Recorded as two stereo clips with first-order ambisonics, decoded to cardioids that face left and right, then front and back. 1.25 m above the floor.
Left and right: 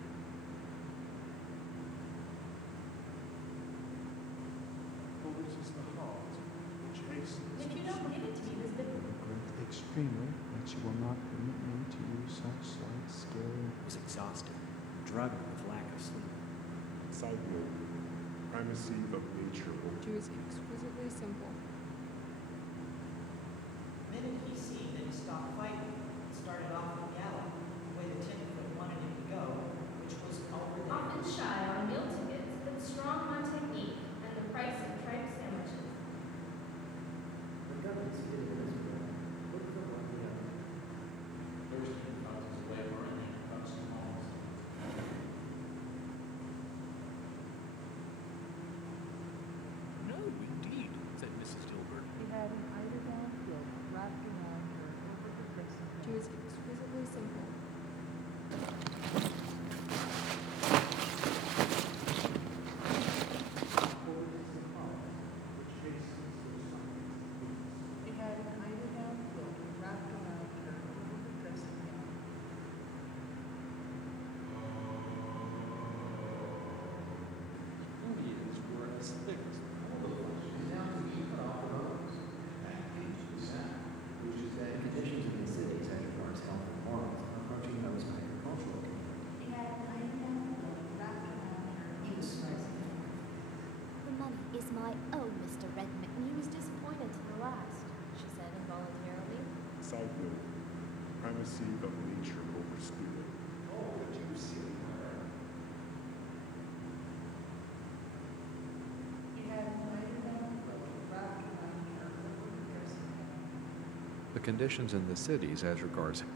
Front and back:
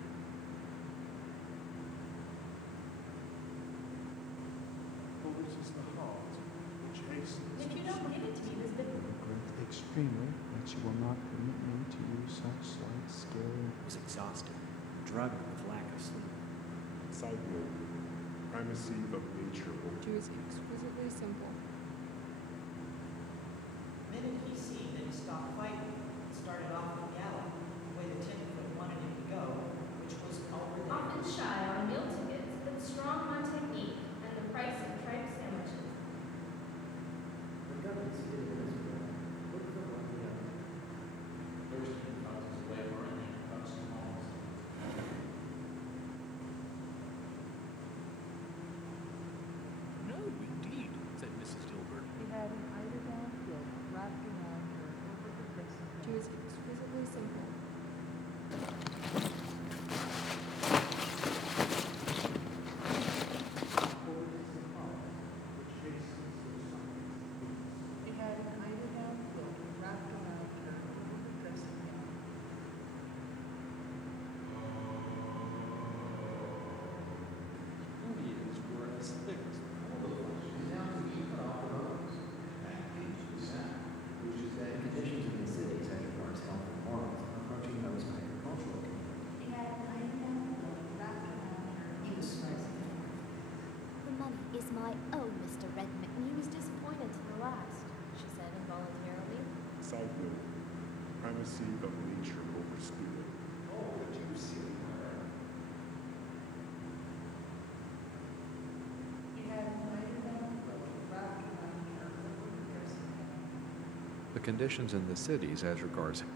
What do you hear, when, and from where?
5.2 s a man speaking: 20° left, 3 m
7.6 s a woman speaking: 10° left, 5 m
8.9 s a man speaking: 25° left, 0.6 m
13.8 s a man speaking: 140° left, 1.1 m
17.1 s a man speaking: 70° right, 2.0 m
20.0 s a woman speaking: 175° left, 0.5 m
24.0 s a man speaking: 45° left, 7 m
30.9 s a woman speaking: 40° left, 6 m
37.6 s a man speaking: 105° right, 4.5 m
41.7 s a man speaking: 60° left, 5.5 m
44.7 s a drawer: 150° right, 3.5 m
50.0 s a man speaking: 85° left, 0.8 m
52.2 s a woman speaking: 90° right, 0.8 m
56.0 s a woman speaking: 155° left, 2 m
58.5 s a zipper: 70° right, 0.6 m
64.0 s a man speaking: 80° right, 3.5 m
68.0 s a woman speaking: 170° left, 4.5 m
74.4 s singing: 140° right, 9 m
77.8 s a man speaking: 90° right, 3 m
79.8 s a man speaking: 95° right, 5.5 m
84.7 s a man speaking: 75° right, 3 m
89.4 s a woman speaking: 50° left, 9 m
92.0 s a man speaking: 35° right, 8.5 m
94.0 s a woman speaking: 50° right, 1.0 m
96.2 s a woman speaking: 40° right, 2.5 m
99.8 s a man speaking: 140° left, 1.8 m
103.7 s a man speaking: 50° right, 6 m
109.3 s a woman speaking: 65° right, 8 m
114.3 s a man speaking: 130° right, 0.5 m